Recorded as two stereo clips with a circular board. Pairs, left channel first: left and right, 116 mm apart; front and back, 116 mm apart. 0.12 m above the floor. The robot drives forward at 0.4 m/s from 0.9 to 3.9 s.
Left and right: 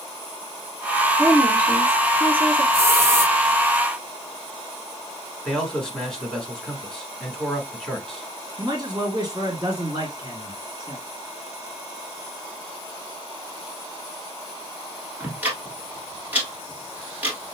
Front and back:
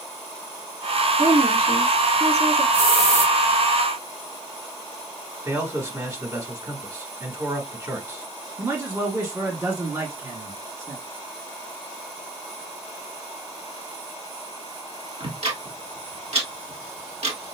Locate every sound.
1.2 s a woman speaking: 165° right, 3.5 m; by 2.6 s 170° right, 4 m
2.7 s a hiss: 135° right, 1.9 m; by 3.3 s 145° right, 2.0 m
5.5 s a man speaking: 165° left, 1.5 m
8.6 s a man speaking: 130° right, 2 m
15.2 s ticking: 165° right, 1.8 m